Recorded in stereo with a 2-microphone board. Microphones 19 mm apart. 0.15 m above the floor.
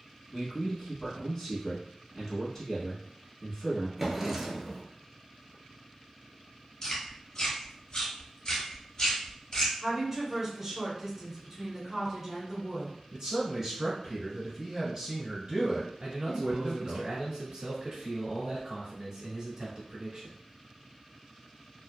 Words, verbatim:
We agree to keep our own secret and to work together in furtherance. Having traversed the short distance between the cottage and the wood, it suddenly struck Peter that if he hadn't seen her do it, I do not suppose that Mister Adams himself could feel all that confidence in his attempted prediction.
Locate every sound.
0.3 s a man speaking: 25° left (ahead or behind), 1.0 m
4.0 s a drawer: 10° right (ahead or behind), 0.6 m
6.8 s chewing: 35° left (ahead or behind), 1.2 m
9.8 s a woman speaking: 15° right (ahead or behind), 1.3 m
13.1 s a man speaking: 25° right (ahead or behind), 1.4 m
16.0 s a man speaking: 30° right (ahead or behind), 1.1 m